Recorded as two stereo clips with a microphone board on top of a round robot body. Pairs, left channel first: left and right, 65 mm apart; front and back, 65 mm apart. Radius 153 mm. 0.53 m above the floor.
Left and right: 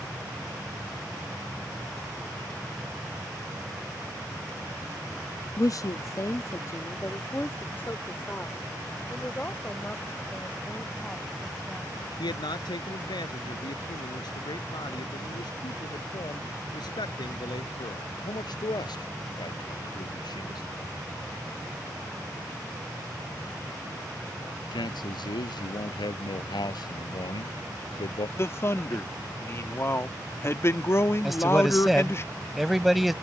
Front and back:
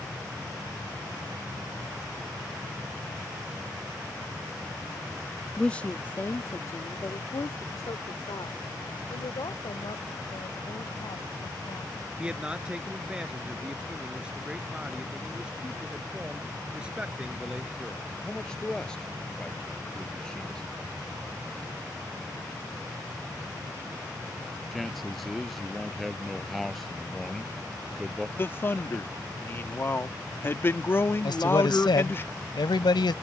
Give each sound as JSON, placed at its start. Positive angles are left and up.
{"t": 5.6, "sound": "a woman speaking", "azimuth_deg": 80}
{"t": 12.2, "sound": "a man speaking", "azimuth_deg": 105}
{"t": 18.2, "sound": "a man speaking", "azimuth_deg": 80}
{"t": 24.7, "sound": "a man speaking", "azimuth_deg": 90}
{"t": 28.4, "sound": "a man speaking", "azimuth_deg": 50}
{"t": 31.2, "sound": "a man speaking", "azimuth_deg": -5}